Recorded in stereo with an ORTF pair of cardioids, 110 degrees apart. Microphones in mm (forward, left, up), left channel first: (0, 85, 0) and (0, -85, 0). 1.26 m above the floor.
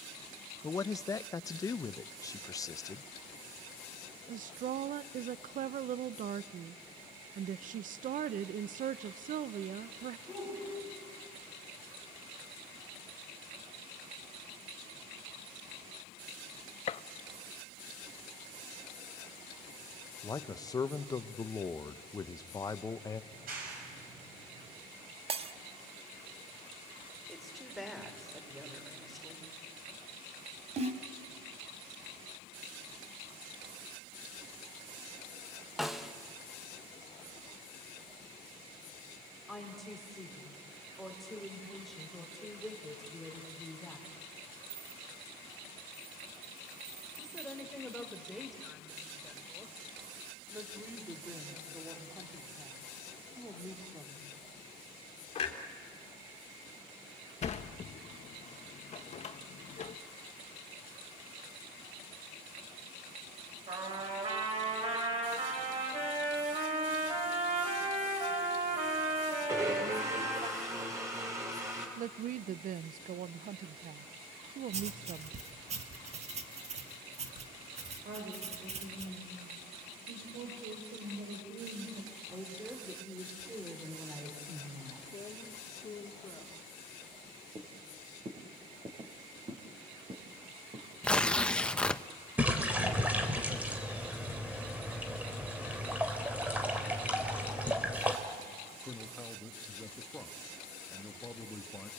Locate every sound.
0.6 s a man speaking: 20° left, 0.6 m
4.3 s a woman speaking: 50° right, 0.6 m
10.3 s a shout: 25° right, 7 m
16.9 s a gunshot: 35° left, 0.5 m
20.2 s a man speaking: 20° left, 1.1 m
23.3 s a clap: 60° right, 7.5 m
25.3 s breaking glass: 35° right, 1.4 m
27.3 s a woman speaking: straight ahead, 5.5 m
30.8 s a snare drum: 40° right, 3 m
35.8 s a snare drum: straight ahead, 1.4 m
39.5 s a woman speaking: straight ahead, 4.5 m
44.7 s a dropped coin: 60° right, 2 m
47.2 s a woman speaking: straight ahead, 4 m
50.5 s a woman speaking: 15° right, 3.5 m
55.4 s a clunk: 40° left, 3.5 m
57.4 s a sliding door: 40° left, 1.3 m
63.7 s a trumpet: 40° right, 7 m
69.5 s a blender: 20° right, 5.5 m
72.0 s a woman speaking: 55° right, 0.7 m
74.7 s writing: 40° right, 2 m
78.0 s a woman speaking: 65° right, 5.5 m
82.3 s a woman speaking: 15° right, 3.5 m
85.1 s a woman speaking: 25° left, 3 m
87.5 s footsteps: 35° right, 6.5 m
91.0 s tearing paper: 5° left, 0.7 m
92.4 s a splash: 10° right, 3 m
98.8 s a man speaking: 10° left, 1.4 m